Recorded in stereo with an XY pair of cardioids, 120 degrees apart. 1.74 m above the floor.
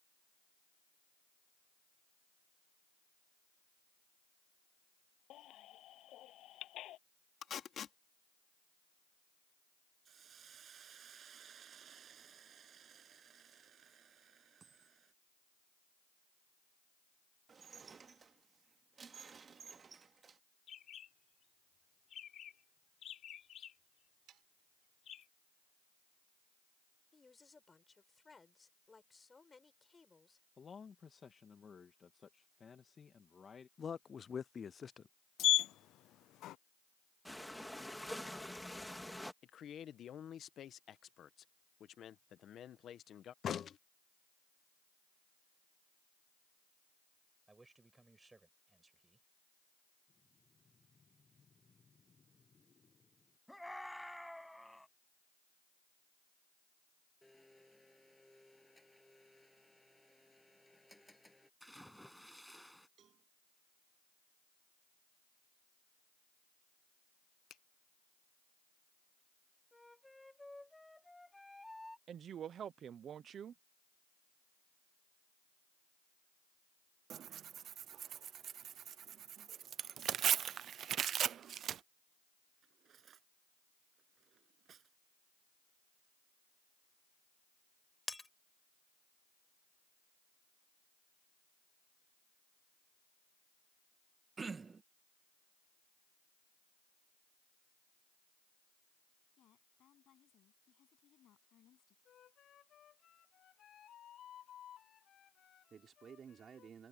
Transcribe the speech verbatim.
Uses a bunch of threads, like so many cables. A long procession emerged of such fantasy and variety. Luck was with the assistant. It created the only space experts, which meant that the men placed in government. I wish to become your servant, answered he. And you will help him, won't you? They displayed anxiety in their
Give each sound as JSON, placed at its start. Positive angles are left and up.
{"t": 5.3, "sound": "a baby crying", "azimuth_deg": 65}
{"t": 7.4, "sound": "tape being pulled", "azimuth_deg": 45}
{"t": 10.1, "sound": "a hiss", "azimuth_deg": -45}
{"t": 14.6, "sound": "a dropped coin", "azimuth_deg": -35}
{"t": 17.5, "sound": "dishes clattering", "azimuth_deg": -35}
{"t": 20.7, "sound": "a bird", "azimuth_deg": 55}
{"t": 24.3, "sound": "sawing", "azimuth_deg": -70}
{"t": 27.1, "sound": "a woman speaking", "azimuth_deg": 20}
{"t": 30.6, "sound": "a man speaking", "azimuth_deg": 30}
{"t": 33.8, "sound": "a man speaking", "azimuth_deg": 35}
{"t": 35.4, "sound": "a sliding door", "azimuth_deg": 65}
{"t": 37.2, "sound": "breathing", "azimuth_deg": 0}
{"t": 39.4, "sound": "a man speaking", "azimuth_deg": 50}
{"t": 43.4, "sound": "a crack", "azimuth_deg": 45}
{"t": 47.5, "sound": "a man speaking", "azimuth_deg": -20}
{"t": 50.1, "sound": "breathing", "azimuth_deg": 25}
{"t": 53.5, "sound": "a scream", "azimuth_deg": 0}
{"t": 57.2, "sound": "a blender", "azimuth_deg": 5}
{"t": 61.6, "sound": "a splash", "azimuth_deg": 0}
{"t": 63.0, "sound": "a cowbell", "azimuth_deg": -50}
{"t": 67.5, "sound": "a finger snap", "azimuth_deg": 55}
{"t": 69.7, "sound": "a flute", "azimuth_deg": 5}
{"t": 72.1, "sound": "a woman speaking", "azimuth_deg": -50}
{"t": 77.1, "sound": "tearing paper", "azimuth_deg": -50}
{"t": 82.6, "sound": "cutlery clinking", "azimuth_deg": -50}
{"t": 88.1, "sound": "breaking glass", "azimuth_deg": 10}
{"t": 94.4, "sound": "throat clearing", "azimuth_deg": -30}
{"t": 99.4, "sound": "a woman speaking", "azimuth_deg": 55}
{"t": 102.0, "sound": "a flute", "azimuth_deg": 50}
{"t": 105.7, "sound": "a man speaking", "azimuth_deg": -45}